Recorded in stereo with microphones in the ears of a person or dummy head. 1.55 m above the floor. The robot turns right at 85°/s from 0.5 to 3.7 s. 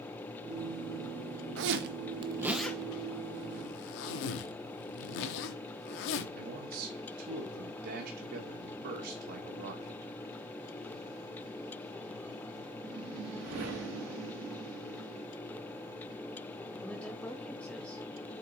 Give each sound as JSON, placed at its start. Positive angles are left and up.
{"t": 1.6, "sound": "a zipper", "side_deg": -65, "distance_m": 0.9}
{"t": 6.3, "sound": "a man speaking", "side_deg": -55, "distance_m": 1.7}
{"t": 12.8, "sound": "a whoosh", "side_deg": -70, "distance_m": 2.0}
{"t": 16.8, "sound": "a woman speaking", "side_deg": 10, "distance_m": 1.7}